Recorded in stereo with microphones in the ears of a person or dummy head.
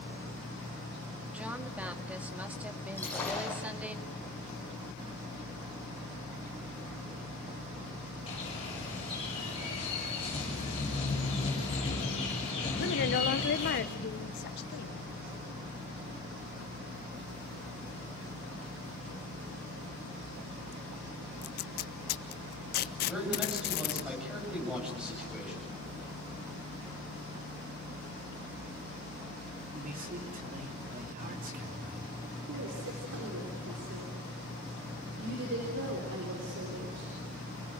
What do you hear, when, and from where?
1.3 s a woman speaking: 10° right (ahead or behind), 2 m
3.0 s breaking glass: 10° left (ahead or behind), 7.5 m
8.3 s a bird: 30° left (ahead or behind), 7.5 m
12.8 s a woman speaking: 55° left (ahead or behind), 1.2 m
21.4 s tape being pulled: 50° left (ahead or behind), 0.6 m
23.1 s a man speaking: centre (ahead or behind), 9 m
29.7 s a man speaking: 40° right (ahead or behind), 3 m
32.5 s a woman speaking: 65° right (ahead or behind), 4 m